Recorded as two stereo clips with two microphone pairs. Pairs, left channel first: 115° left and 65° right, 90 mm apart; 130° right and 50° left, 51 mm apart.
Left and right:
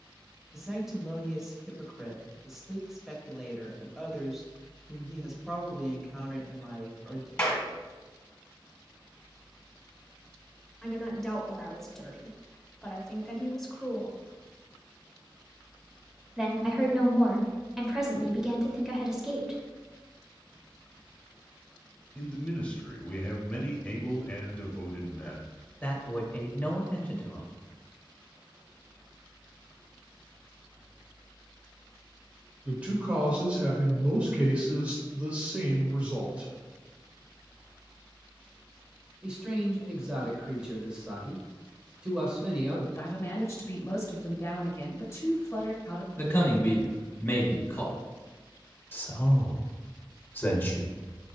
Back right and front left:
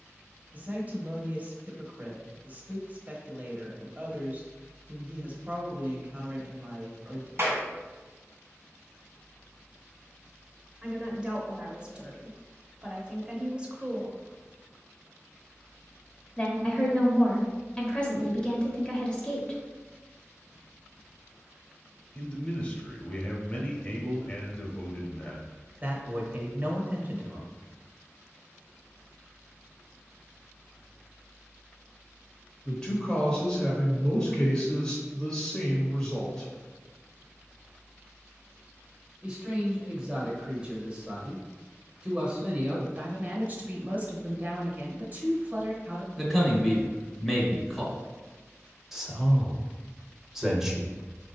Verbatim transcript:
The sanctimonious hypocrite, the sleek speculator, and others whom he has probably encountered in life are... I do not doubt that I was dirty, but I think that he was cruel. Then I heard no more, and presently began to think I had escaped. In the ministry we have many able and devoted men. That boy paid no attention to him. The two causes have in most cases the same result. A strange and exotic creature, this Sahi. To us many others. I managed to beat most of them down again, but two fluttered out of... The cunning bee may be caught. So, said she,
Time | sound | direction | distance
0.5 | a woman speaking | 20° left | 1.1 m
7.4 | a clap | 45° left | 1.8 m
10.8 | a woman speaking | 35° left | 0.9 m
16.4 | a woman speaking | 140° right | 1.0 m
22.1 | a man speaking | straight behind | 1.0 m
25.8 | a man speaking | 55° left | 1.0 m
32.6 | a man speaking | 95° right | 0.9 m
39.2 | a man speaking | 5° left | 0.9 m
43.0 | a woman speaking | 80° left | 1.1 m
46.2 | a man speaking | 135° left | 1.3 m
48.9 | a man speaking | 120° left | 0.9 m